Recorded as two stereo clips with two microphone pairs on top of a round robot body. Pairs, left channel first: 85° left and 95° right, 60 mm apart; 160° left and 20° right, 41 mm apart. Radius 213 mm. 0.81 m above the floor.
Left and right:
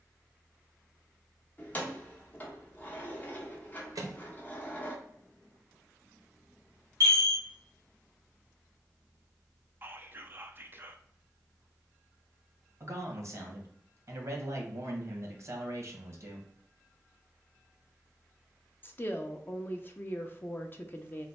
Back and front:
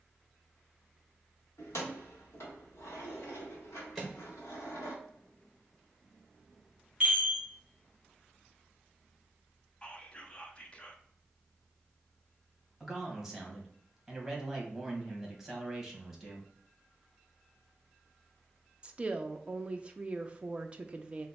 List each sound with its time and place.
1.6 s keys jangling: 150° left, 0.8 m
4.0 s a microwave: 115° right, 1.4 m
7.0 s a chime: 90° right, 0.6 m
9.8 s whispering: 140° right, 0.8 m
12.8 s a man speaking: 105° right, 1.5 m
18.8 s a woman speaking: 35° left, 0.5 m